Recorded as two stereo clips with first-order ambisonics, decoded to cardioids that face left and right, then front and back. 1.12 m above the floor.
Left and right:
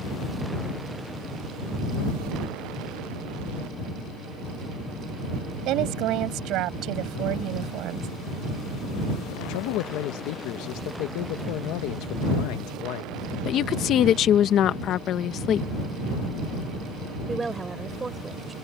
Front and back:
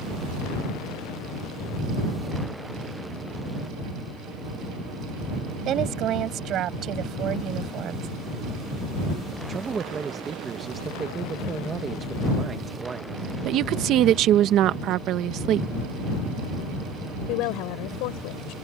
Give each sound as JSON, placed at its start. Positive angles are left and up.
{"t": 5.7, "sound": "a woman speaking", "azimuth_deg": -130}
{"t": 9.4, "sound": "a man speaking", "azimuth_deg": 110}
{"t": 13.4, "sound": "a woman speaking", "azimuth_deg": 140}
{"t": 17.3, "sound": "a woman speaking", "azimuth_deg": -10}